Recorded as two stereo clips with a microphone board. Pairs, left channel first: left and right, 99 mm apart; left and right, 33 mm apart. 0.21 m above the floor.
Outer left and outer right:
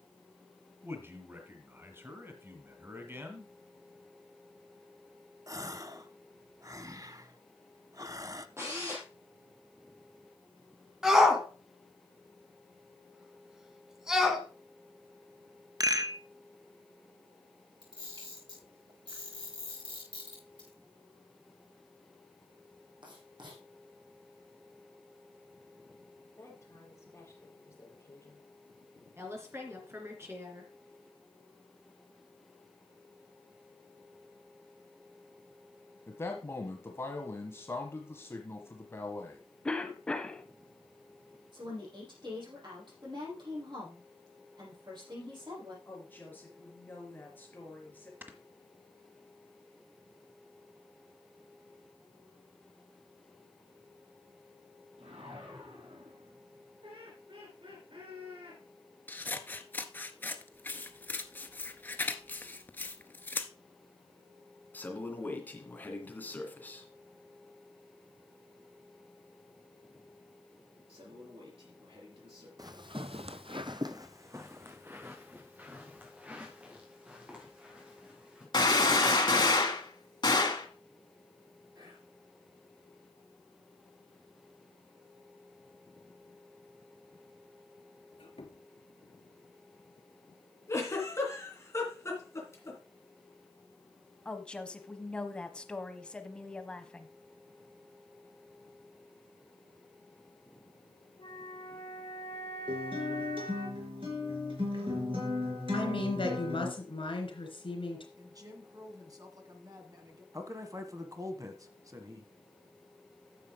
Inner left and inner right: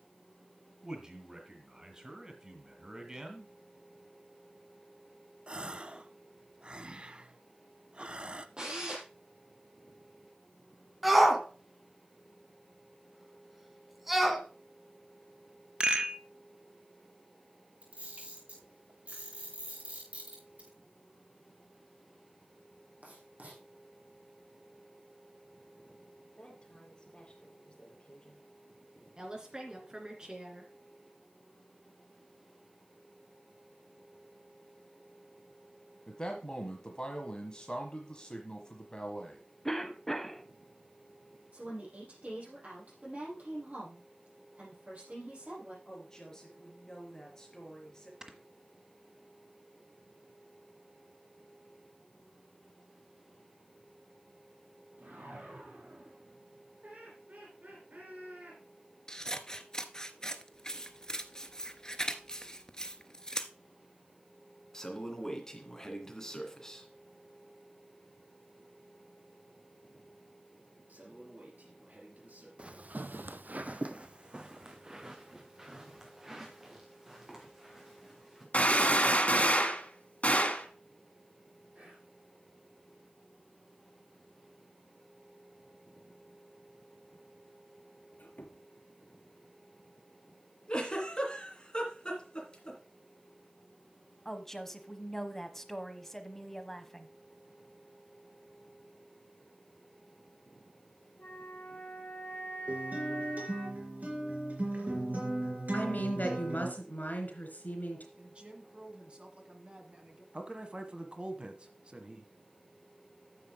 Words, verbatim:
Would you recognize her if you met her again? Ella sprang up from her chair. At that moment, the violin sounded the signal for the ballet. So when the eight days were out, the man came home. And the first thing he said was, "Oh, Joseph, we know that story." He said, Assemble an away team. We're heading to the surface. Assemble an away team. We're heading to the surface. "Oh, Joseph, we know that story," said Amelia, laughing. I mean that you mustn't mind her seeming to... And Jim hurled himself like a madman again. "How can I fight for the coal pits?" said he.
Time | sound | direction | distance
0.8 | a man speaking | 25° right (ahead or behind) | 2 m
5.5 | a gasp | 35° right (ahead or behind) | 0.5 m
8.6 | a drill | 25° right (ahead or behind) | 4 m
11.0 | a shout | 5° right (ahead or behind) | 1.7 m
15.8 | a rattle | 40° right (ahead or behind) | 0.8 m
17.8 | a camera shutter | 55° right (ahead or behind) | 7.5 m
23.0 | writing | 50° right (ahead or behind) | 4 m
26.3 | a woman speaking | 25° left (ahead or behind) | 6 m
29.2 | a woman speaking | 25° right (ahead or behind) | 3 m
36.1 | a man speaking | 25° left (ahead or behind) | 1.3 m
39.6 | a cough | 10° left (ahead or behind) | 1.0 m
41.5 | a woman speaking | 50° right (ahead or behind) | 6 m
45.9 | a woman speaking | 20° left (ahead or behind) | 4 m
48.2 | snoring | 20° right (ahead or behind) | 1.3 m
55.0 | a whoosh | 80° right | 3.5 m
56.8 | laughter | 60° right (ahead or behind) | 3 m
59.1 | scissors | 20° left (ahead or behind) | 0.8 m
64.7 | a man speaking | 20° left (ahead or behind) | 2.5 m
70.9 | a man speaking | 70° right (ahead or behind) | 4 m
72.6 | footsteps | 40° right (ahead or behind) | 0.7 m
78.5 | a gunshot | 50° left (ahead or behind) | 1.4 m
81.8 | whispering | 50° right (ahead or behind) | 7 m
88.1 | a squeak | 70° left (ahead or behind) | 1.7 m
90.7 | a giggle | 30° left (ahead or behind) | 2.5 m
94.2 | a woman speaking | 10° left (ahead or behind) | 1.1 m
101.2 | a flute | 65° left (ahead or behind) | 3.5 m
102.7 | a guitar | 60° right (ahead or behind) | 3.5 m
105.7 | a woman speaking | 60° left (ahead or behind) | 3 m
108.2 | a woman speaking | 40° right (ahead or behind) | 1.9 m
110.3 | a man speaking | 35° right (ahead or behind) | 1.1 m